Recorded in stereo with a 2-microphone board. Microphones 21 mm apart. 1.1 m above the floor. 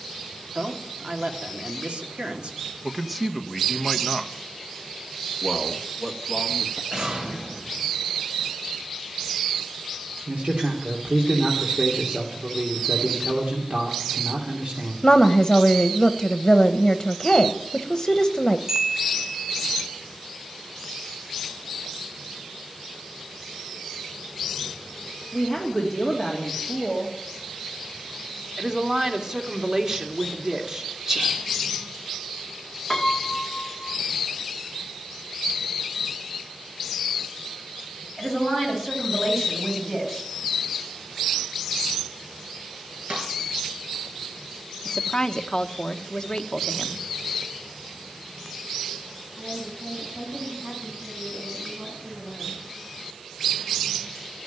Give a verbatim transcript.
Well, I let them, and this appearance. Well, conceivably, he might not. Well, what's wrong with that? Mister Tranker, please do not persuade yourself to believe that the intelligent dog cannot understand. Mama has already looked at a villa near Torquay, which will suit us delightfully. We have a good deal about it in school. It is a line of circumvallation with a ditch. It is a line of circumvallation with a ditch. The surprise it called forth was grateful to him. I understand that something happened to you and that you want to learn.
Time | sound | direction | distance
0.6 | a man speaking | 55° right (ahead or behind) | 3 m
2.8 | a man speaking | 5° right (ahead or behind) | 1.3 m
5.4 | a man speaking | centre (ahead or behind) | 1.9 m
6.9 | an explosion | 75° right (ahead or behind) | 6 m
10.3 | a man speaking | 80° right | 2.5 m
15.0 | a woman speaking | 30° left (ahead or behind) | 0.9 m
18.7 | a chime | 30° right (ahead or behind) | 9.5 m
25.3 | a woman speaking | 10° right (ahead or behind) | 2.5 m
28.6 | a woman speaking | 35° right (ahead or behind) | 2.5 m
31.1 | whispering | 25° right (ahead or behind) | 3 m
32.9 | a piano | 25° left (ahead or behind) | 1.5 m
38.2 | a woman speaking | 15° right (ahead or behind) | 6.5 m
43.1 | a snare drum | 75° right (ahead or behind) | 3.5 m
44.9 | a woman speaking | 35° left (ahead or behind) | 1.0 m
49.4 | a woman speaking | 85° right | 9.5 m